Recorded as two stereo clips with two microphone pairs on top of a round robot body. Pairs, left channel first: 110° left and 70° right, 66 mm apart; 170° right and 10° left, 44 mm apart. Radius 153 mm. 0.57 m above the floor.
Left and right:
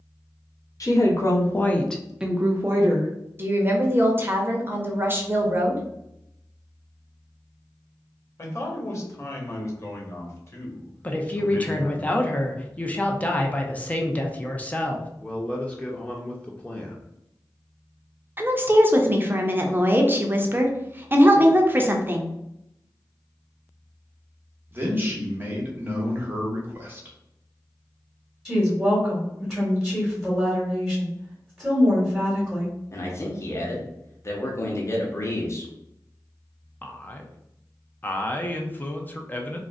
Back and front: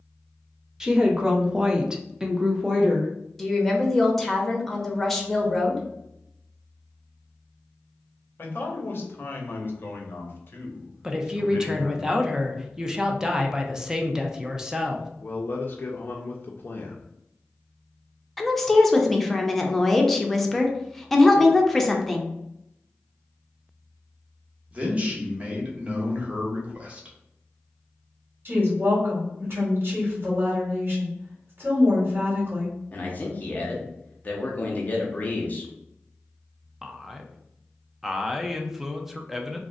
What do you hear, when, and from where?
0.8 s a woman speaking: 75° left, 0.9 m; by 3.1 s 70° right, 0.9 m
3.4 s a woman speaking: 75° right, 0.9 m
8.4 s a man speaking: 150° left, 1.0 m
11.0 s a woman speaking: 45° left, 0.7 m
15.2 s a man speaking: 175° left, 0.6 m
18.4 s a woman speaking: 75° right, 0.7 m
24.7 s a man speaking: 30° right, 1.2 m
28.4 s a woman speaking: 5° left, 1.6 m
32.9 s a man speaking: 145° left, 0.8 m
36.8 s a man speaking: 60° left, 0.7 m